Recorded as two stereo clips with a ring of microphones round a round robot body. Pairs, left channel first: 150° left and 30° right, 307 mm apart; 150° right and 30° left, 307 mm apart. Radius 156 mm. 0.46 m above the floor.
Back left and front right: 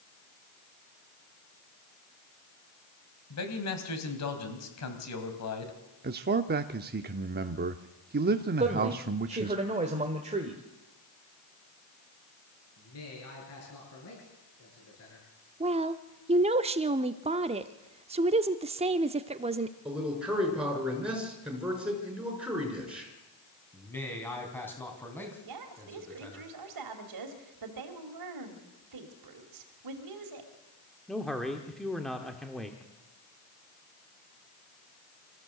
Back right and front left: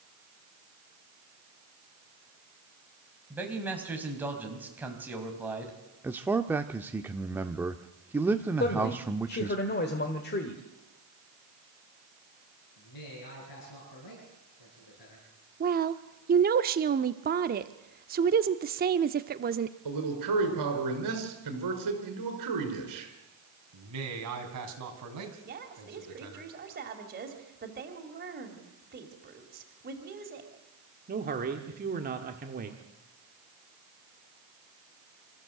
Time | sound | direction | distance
3.3 | a man speaking | 115° left | 3.5 m
6.0 | a man speaking | 50° right | 0.8 m
8.6 | a man speaking | 95° right | 1.4 m
12.8 | a man speaking | 165° right | 7.5 m
15.6 | a woman speaking | 20° left | 0.7 m
19.9 | a man speaking | 55° left | 5.5 m
23.7 | a man speaking | 65° left | 4 m
25.4 | a woman speaking | 30° right | 2.5 m
31.1 | a man speaking | 60° left | 1.4 m